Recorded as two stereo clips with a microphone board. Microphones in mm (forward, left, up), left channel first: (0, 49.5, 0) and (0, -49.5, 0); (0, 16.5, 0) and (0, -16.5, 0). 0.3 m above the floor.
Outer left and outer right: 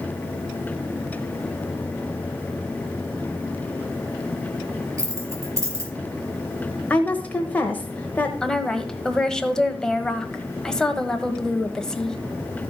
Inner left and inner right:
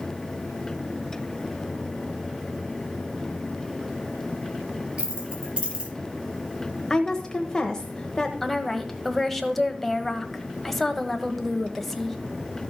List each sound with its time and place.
5.0 s keys jangling: 35° right (ahead or behind), 3.5 m
6.9 s a woman speaking: 15° left (ahead or behind), 1.0 m
8.4 s a woman speaking: 5° left (ahead or behind), 1.3 m